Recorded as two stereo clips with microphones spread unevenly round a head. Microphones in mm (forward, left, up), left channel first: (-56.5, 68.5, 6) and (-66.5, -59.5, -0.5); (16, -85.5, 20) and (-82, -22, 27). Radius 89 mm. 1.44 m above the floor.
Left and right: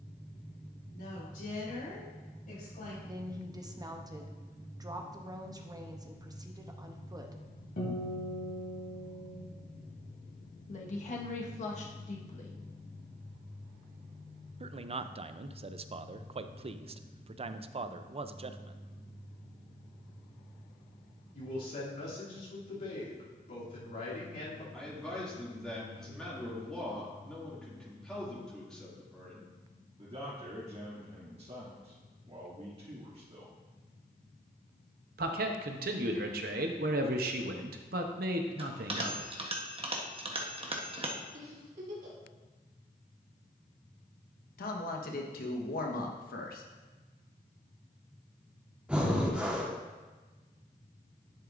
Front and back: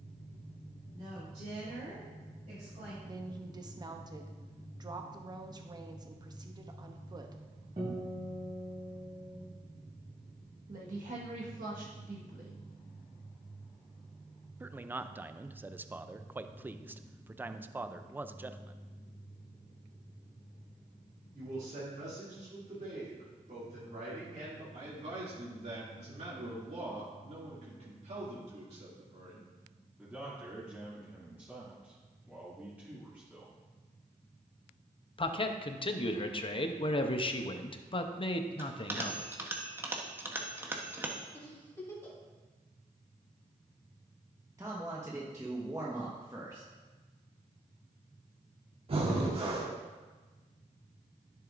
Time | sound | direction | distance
0.9 | a woman speaking | 85° left | 3.5 m
3.0 | a woman speaking | 155° right | 0.8 m
7.8 | a guitar | 90° left | 3.5 m
10.7 | a woman speaking | 110° left | 1.4 m
14.6 | a man speaking | 140° right | 0.5 m
21.3 | a man speaking | 90° left | 3 m
24.7 | a man speaking | 170° left | 2.5 m
30.0 | a man speaking | 140° right | 2.5 m
35.2 | a man speaking | 80° right | 0.8 m
38.6 | a bell | 140° right | 1.1 m
41.3 | a giggle | 100° right | 2.5 m
44.6 | a man speaking | 75° left | 1.2 m
48.9 | breathing | 175° right | 1.5 m